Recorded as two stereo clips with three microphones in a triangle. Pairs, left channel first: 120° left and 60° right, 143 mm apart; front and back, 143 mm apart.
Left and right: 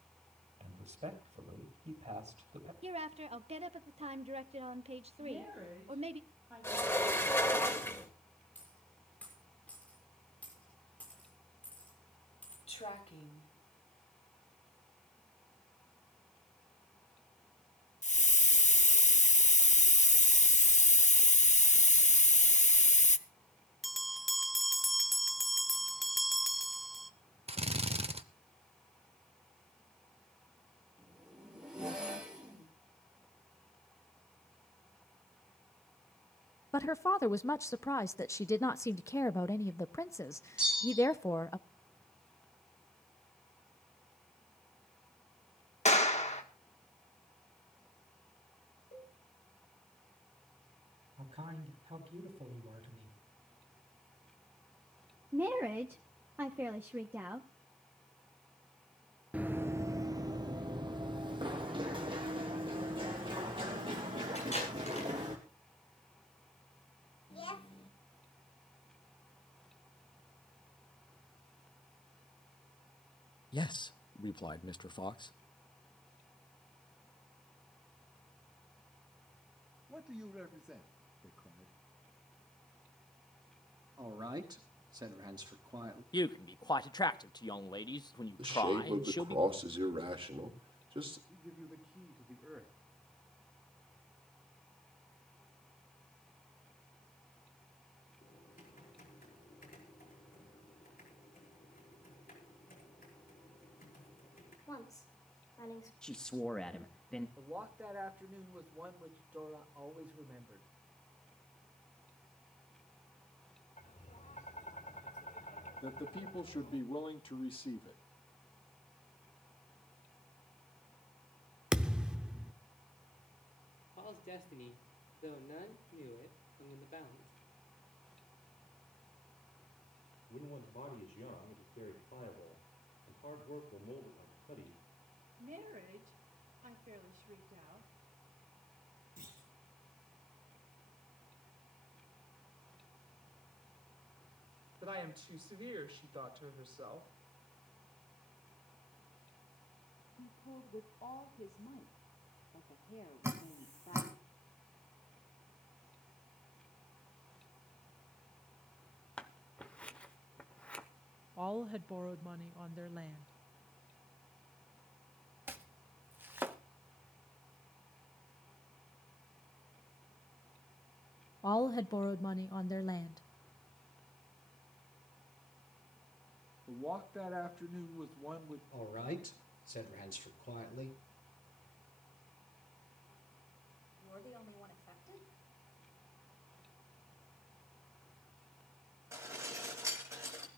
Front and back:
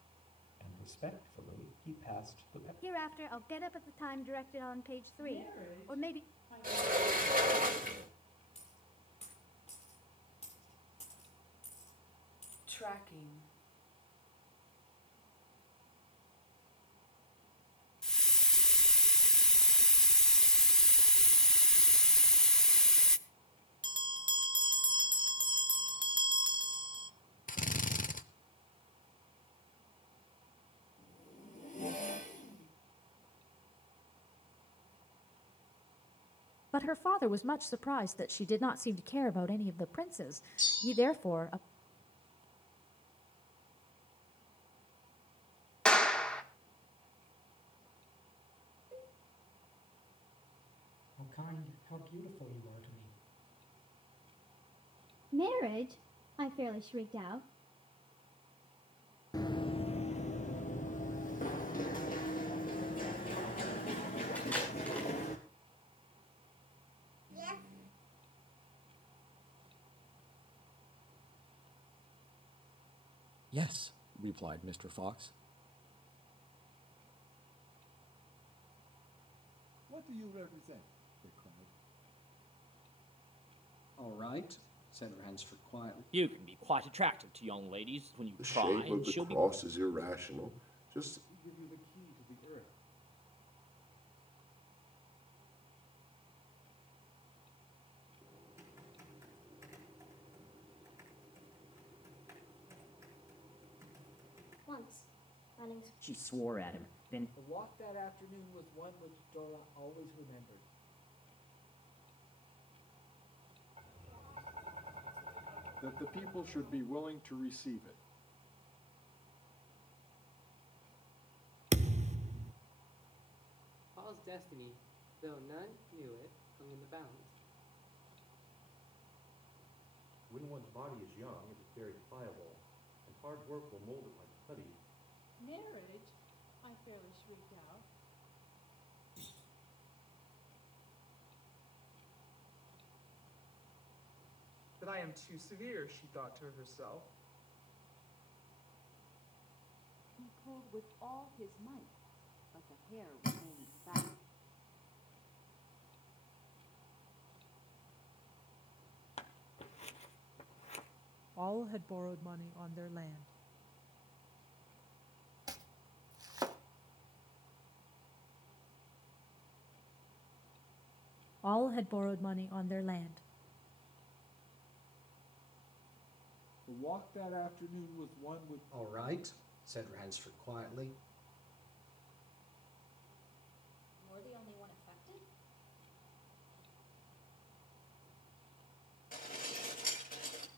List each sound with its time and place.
0.6 s a man speaking: 20° right, 5 m
2.8 s a woman speaking: 70° right, 0.8 m
5.2 s a woman speaking: 20° left, 5 m
6.6 s a sliding door: 170° right, 2 m
8.6 s a dropped coin: 40° left, 7 m
12.7 s a woman speaking: 75° left, 4.5 m
18.0 s a hiss: 85° left, 0.7 m
23.8 s a bell: 150° right, 0.7 m
27.5 s a drill: 15° right, 0.9 m
31.0 s a zipper: 25° left, 7.5 m
36.7 s a woman speaking: 60° left, 0.6 m
40.6 s a bell: 25° left, 8.5 m
45.9 s a clap: 85° left, 1.5 m
48.9 s a cowbell: 100° left, 5 m
51.2 s a man speaking: 15° right, 5.5 m
55.3 s a woman speaking: 130° right, 0.8 m
59.3 s running footsteps: 10° left, 0.8 m; by 65.3 s 10° right, 4.5 m
64.3 s tape being pulled: 80° left, 9 m
67.3 s a child speaking: 170° left, 1.0 m
73.5 s a man speaking: 155° left, 0.6 m
79.9 s a man speaking: 145° right, 1.3 m
84.0 s a man speaking: 15° right, 1.3 m
86.1 s a man speaking: 170° left, 0.7 m
88.4 s a man speaking: 110° right, 2 m
91.3 s a man speaking: 25° left, 1.9 m
98.2 s typing on a keyboard: 110° left, 5 m
104.7 s a woman speaking: 55° left, 3.5 m
106.0 s a man speaking: 40° left, 1.0 m
107.4 s a man speaking: 20° left, 2.5 m
113.8 s tapping: 145° left, 4 m
115.8 s a man speaking: 75° left, 1.5 m
121.7 s a thud: 145° right, 0.6 m
124.0 s a man speaking: 120° left, 2.5 m
130.3 s a man speaking: 110° left, 3 m
135.4 s a woman speaking: 45° right, 3.5 m
139.2 s a clunk: 140° left, 6 m
144.8 s a woman speaking: 115° right, 3 m
150.2 s a woman speaking: 80° left, 1.5 m
153.2 s dripping: 10° left, 2.5 m
159.2 s scissors: 40° left, 1.1 m
161.4 s a woman speaking: 135° right, 0.5 m
165.5 s chopping: 130° right, 0.8 m
171.4 s a woman speaking: 70° left, 0.8 m
176.7 s a man speaking: 25° left, 1.5 m
178.7 s a man speaking: 115° left, 4 m
184.0 s a woman speaking: 50° left, 4.5 m
189.1 s dishes clattering: 10° left, 2.5 m